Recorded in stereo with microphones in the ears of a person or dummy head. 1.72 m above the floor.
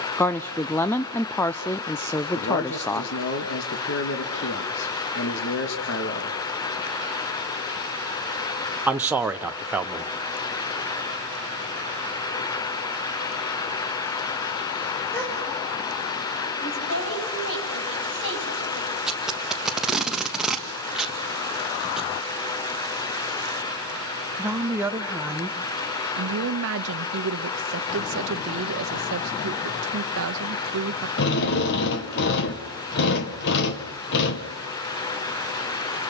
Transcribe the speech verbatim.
Garnish with lemon and parsley and serve with tartar sauce. The largest is known as the Pyramid of Kings and is nearest Cairo. I'm sorry, Doctor Feldman. And on the other hand, can you imagine he would have accepted such a deed as a substitute for two thousand three hundred?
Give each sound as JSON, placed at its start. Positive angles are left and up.
{"t": 0.2, "sound": "a woman speaking", "side_deg": 15, "distance_m": 0.6}
{"t": 2.4, "sound": "a man speaking", "side_deg": 70, "distance_m": 2.5}
{"t": 8.9, "sound": "a man speaking", "side_deg": -10, "distance_m": 0.6}
{"t": 15.1, "sound": "a gasp", "side_deg": 10, "distance_m": 6.5}
{"t": 16.6, "sound": "a woman speaking", "side_deg": 70, "distance_m": 10.0}
{"t": 19.1, "sound": "tape being pulled", "side_deg": -5, "distance_m": 2.0}
{"t": 24.4, "sound": "a woman speaking", "side_deg": -15, "distance_m": 1.2}
{"t": 26.2, "sound": "a woman speaking", "side_deg": -70, "distance_m": 1.0}
{"t": 31.2, "sound": "a drill", "side_deg": 65, "distance_m": 1.7}